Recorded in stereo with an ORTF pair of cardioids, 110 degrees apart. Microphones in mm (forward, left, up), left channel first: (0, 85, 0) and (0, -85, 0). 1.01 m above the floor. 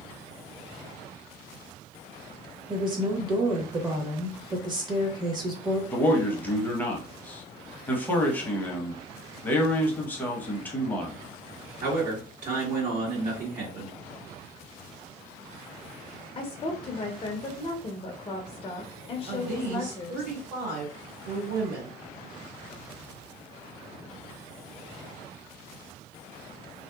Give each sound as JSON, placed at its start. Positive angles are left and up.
{"t": 2.7, "sound": "a woman speaking", "azimuth_deg": -25, "distance_m": 1.0}
{"t": 5.9, "sound": "a man speaking", "azimuth_deg": 10, "distance_m": 0.8}
{"t": 11.8, "sound": "a man speaking", "azimuth_deg": -55, "distance_m": 1.5}
{"t": 16.4, "sound": "a woman speaking", "azimuth_deg": 30, "distance_m": 0.6}
{"t": 19.3, "sound": "a woman speaking", "azimuth_deg": -50, "distance_m": 1.7}